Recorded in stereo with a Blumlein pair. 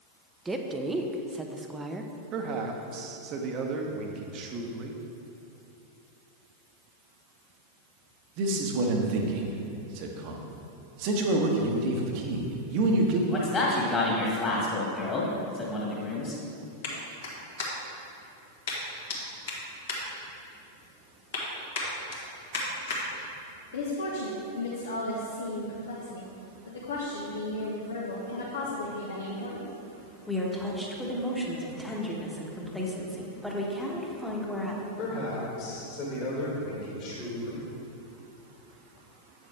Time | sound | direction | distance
0.5 | a woman speaking | 10° right | 0.6 m
2.3 | a man speaking | 35° right | 1.0 m
8.4 | a man speaking | 40° right | 1.1 m
13.3 | a man speaking | 20° left | 1.9 m
16.8 | a clap | 60° left | 1.6 m
23.7 | a woman speaking | 65° left | 0.9 m
30.3 | a woman speaking | 5° left | 1.3 m
35.0 | a man speaking | 40° left | 2.5 m